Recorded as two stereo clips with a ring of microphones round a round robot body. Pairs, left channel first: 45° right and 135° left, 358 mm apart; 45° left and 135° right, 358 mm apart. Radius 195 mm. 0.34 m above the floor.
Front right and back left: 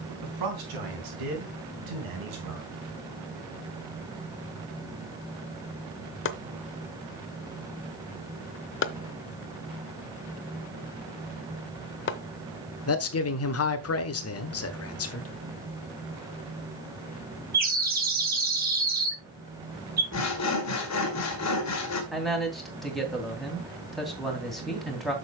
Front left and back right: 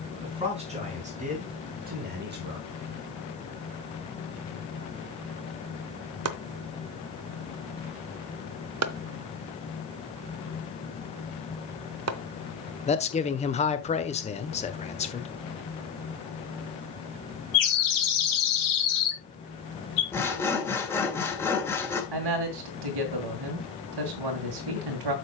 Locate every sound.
0.1 s a man speaking: 150° left, 5 m; by 2.7 s 165° left, 3.5 m
6.2 s chopping: 95° right, 0.7 m
12.9 s a man speaking: 20° right, 1.3 m
17.5 s a bird: 70° left, 3 m
20.1 s sawing: 35° right, 2.0 m
22.1 s a man speaking: 135° right, 2.5 m